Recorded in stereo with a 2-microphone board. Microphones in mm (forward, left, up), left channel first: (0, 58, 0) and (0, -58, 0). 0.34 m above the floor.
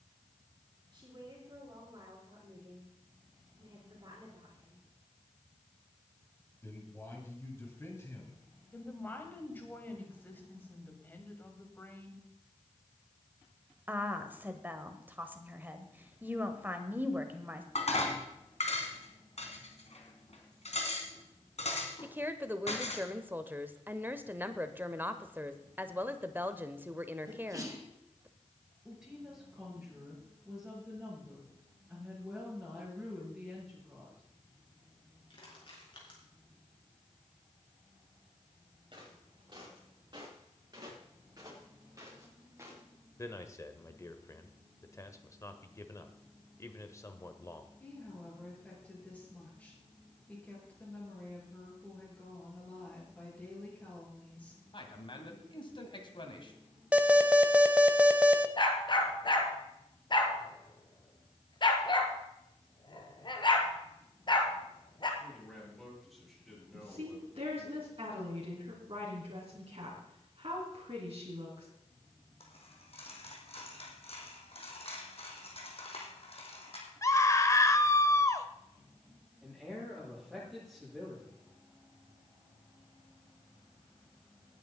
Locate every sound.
0.9 s a woman speaking: 35° right (ahead or behind), 4.5 m
6.6 s a man speaking: 20° left (ahead or behind), 2.5 m
8.7 s a woman speaking: 20° left (ahead or behind), 2.5 m
13.9 s a woman speaking: 15° right (ahead or behind), 1.4 m
17.8 s dishes clattering: 70° left (ahead or behind), 2 m
22.0 s a woman speaking: 15° right (ahead or behind), 0.9 m
27.3 s a sneeze: 30° right (ahead or behind), 1.8 m
28.9 s a woman speaking: 5° right (ahead or behind), 6.5 m
35.3 s crushing: 50° left (ahead or behind), 4.5 m
38.9 s footsteps: 45° right (ahead or behind), 6 m; by 42.8 s 25° right (ahead or behind), 4.5 m
43.2 s a man speaking: 25° left (ahead or behind), 1.2 m
47.8 s a woman speaking: 15° left (ahead or behind), 6.5 m
54.7 s a man speaking: 45° left (ahead or behind), 2 m
56.9 s an alarm: 10° right (ahead or behind), 0.8 m
58.6 s a dog barking: 45° left (ahead or behind), 1.7 m
65.2 s a man speaking: centre (ahead or behind), 7 m
66.7 s a woman speaking: 50° right (ahead or behind), 3.5 m
72.4 s a dropped coin: 55° left (ahead or behind), 3 m
77.0 s a scream: 25° left (ahead or behind), 1.1 m
79.4 s a man speaking: centre (ahead or behind), 8 m